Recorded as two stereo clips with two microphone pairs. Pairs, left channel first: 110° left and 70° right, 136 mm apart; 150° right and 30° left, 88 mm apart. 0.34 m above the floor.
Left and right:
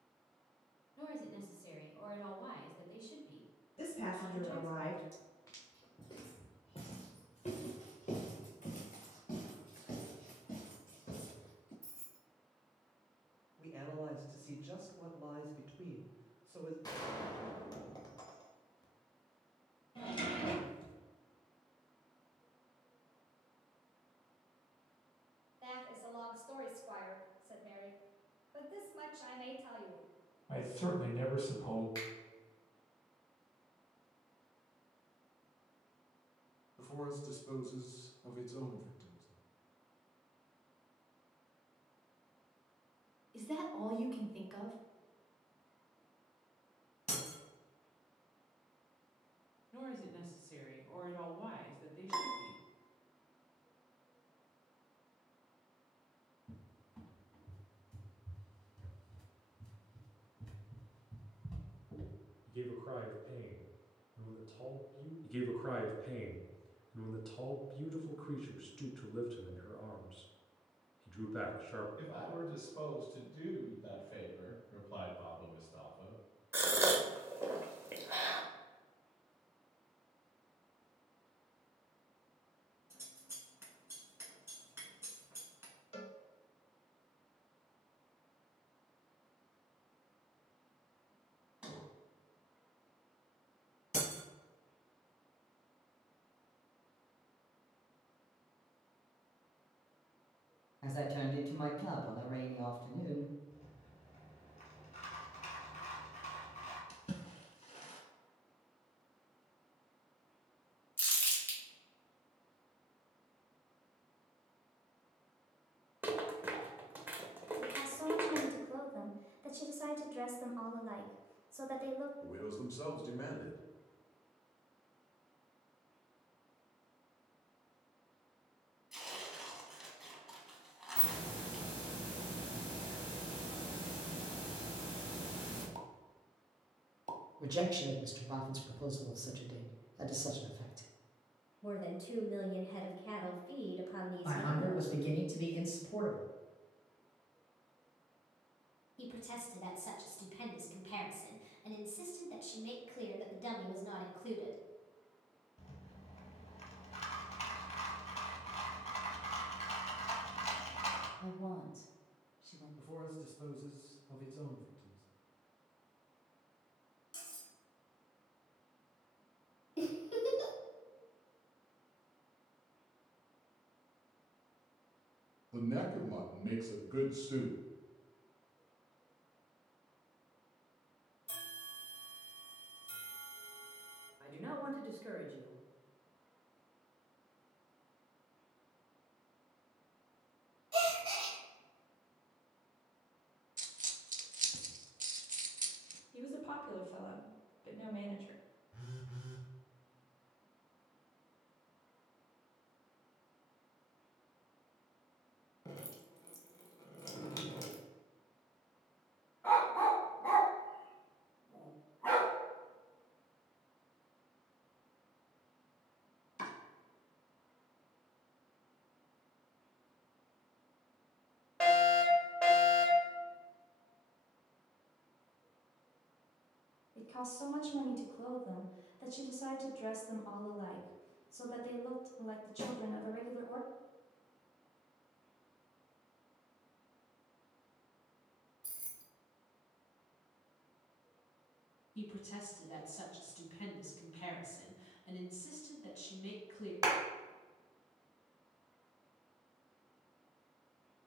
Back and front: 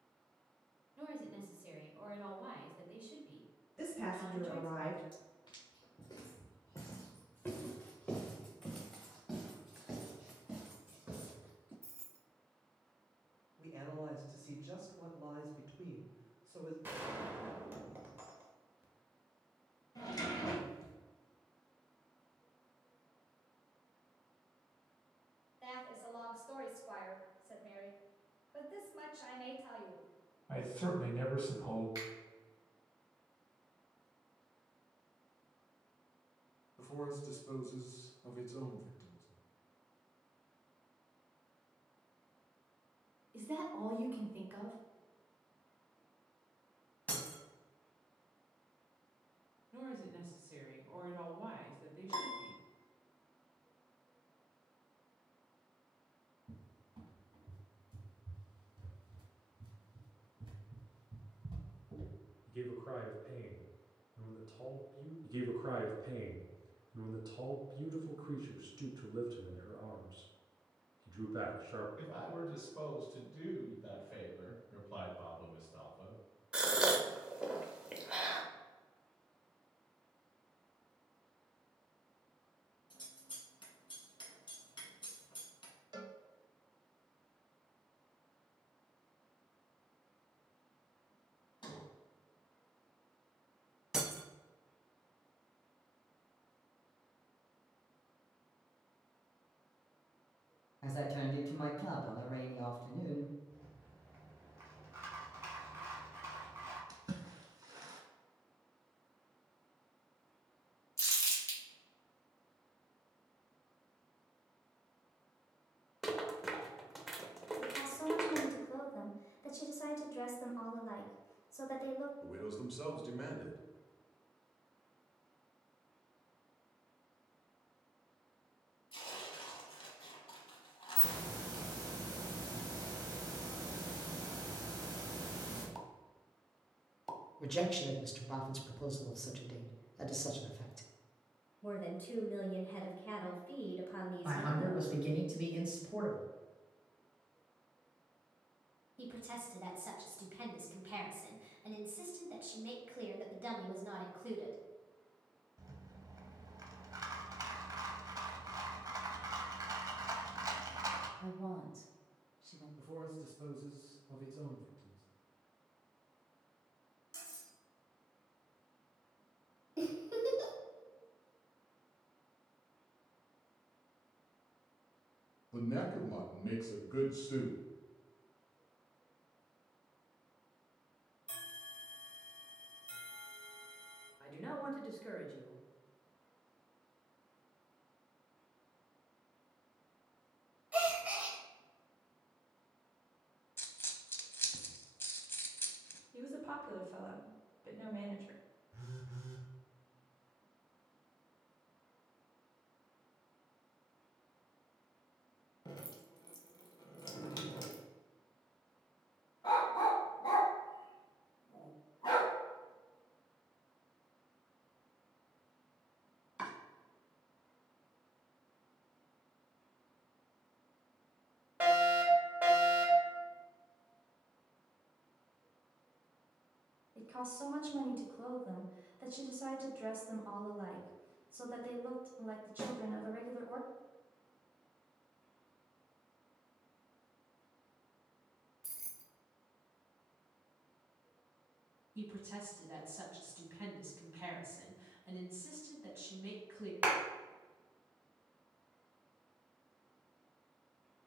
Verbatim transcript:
Nor is it necessary, or at all wise, that they should be. This passenger arrived. We analyze to see just what lies between, so as... That is a long story, Squire, said Mary. But this much I may tell you. I certainly never supposed... The forest disposes of its own victims. Is that all you can think of? Nor is it necessary, or at all wise, that they should be. He gave a cry of pain, and when the tall, he gave a cry of pain, and when the tall, beautiful creature stooped to lift him in her arms, he drew back sharply. If I were disposed to do that favor, replied Baba Mustafa. As I turned into my club on a rainy afternoon, it cost so much money to clothe them that she decided to dress them all alike, so that they looked... The widows themselves demanded. Rejection of Mister Boffin's proposal of such a thing had to such an effect. More than two million head of cattle feed upon these... My hunger was beginning to be insupportable. He protested at such a stupendous comparison and insisted that she make clear that the dummy was not included. I want, she went. The forest disposes of its own victims. The neck of mutton makes a good stew. I do not want to discourage you. He was a popular fellow, but no manager. It cost so much money to clothe them that she decided to dress them all alike, so that they looked like the children of a regular order. He protested at such a stupendous comparison and insisted that she make clear.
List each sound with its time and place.
1.0 s a woman speaking: 85° left, 1.4 m
3.8 s a woman speaking: 115° left, 1.4 m
5.1 s footsteps: 175° right, 1.7 m; by 11.7 s 100° left, 3 m
11.8 s keys jangling: 20° right, 0.7 m
13.6 s a man speaking: straight ahead, 1.0 m
16.8 s a gunshot: 75° left, 0.8 m
19.9 s a drawer: 165° left, 1.7 m
25.6 s a woman speaking: 65° right, 1.3 m
30.5 s a man speaking: 135° left, 2.0 m
31.9 s a finger snap: 50° left, 2 m
36.8 s a man speaking: 170° left, 1.3 m
43.3 s a woman speaking: 10° left, 1.1 m
47.1 s breaking glass: 135° left, 1.3 m
49.7 s a woman speaking: 45° left, 1.0 m
52.1 s a piano: 155° right, 0.8 m
56.5 s a cupboard door: 25° left, 1.1 m
62.5 s a man speaking: 65° right, 1.2 m
65.2 s a man speaking: 20° left, 1.3 m
72.0 s a man speaking: 110° left, 1.7 m
76.5 s a gasp: 40° right, 0.8 m
82.9 s scissors: 140° right, 1.4 m
85.9 s a cowbell: 65° left, 0.5 m
91.6 s a sliding door: 150° right, 1.9 m
93.9 s breaking glass: 115° left, 1.3 m
100.8 s a man speaking: 170° left, 2.0 m
103.5 s a rattle: 85° left, 1.4 m
106.9 s a splash: 70° left, 1.0 m
111.0 s crumpling: straight behind, 1.6 m
116.0 s a rattle: 60° right, 0.6 m
117.6 s a woman speaking: 130° right, 1.1 m
122.2 s a man speaking: 120° left, 1.0 m
128.9 s tearing paper: 155° right, 0.8 m
130.9 s a hiss: 65° left, 1.4 m
135.8 s a pop: 65° right, 0.7 m
137.4 s a man speaking: 70° right, 0.9 m
141.6 s a woman speaking: 160° left, 1.3 m
144.2 s a man speaking: 100° left, 1.8 m
149.0 s a woman speaking: 95° left, 1.5 m
155.6 s a rattle: 75° left, 0.6 m
161.2 s a woman speaking: 125° left, 1.3 m
162.8 s a man speaking: 30° left, 1.3 m
167.1 s cutlery clinking: 165° left, 1.6 m
169.8 s a giggle: 80° left, 1.7 m
175.5 s a man speaking: 120° right, 1.4 m
181.3 s a bell: 135° left, 1.7 m
184.2 s a man speaking: 85° right, 0.8 m
190.7 s a gasp: 40° right, 0.9 m
193.6 s a dropped coin: 90° right, 0.5 m
196.1 s a woman speaking: 75° left, 1.9 m
198.7 s a phone buzzing: straight ahead, 1.2 m
205.7 s dripping: 175° left, 1.0 m
209.4 s a dog barking: 175° right, 1.2 m
216.4 s chopping: 105° left, 1.4 m
221.6 s a fire alarm: 35° left, 1.8 m
226.9 s a woman speaking: 90° left, 1.5 m
232.6 s a snare drum: 125° left, 1.7 m
238.6 s keys jangling: 60° right, 0.6 m
241.9 s a woman speaking: 90° left, 1.9 m
246.8 s a clap: 30° right, 1.2 m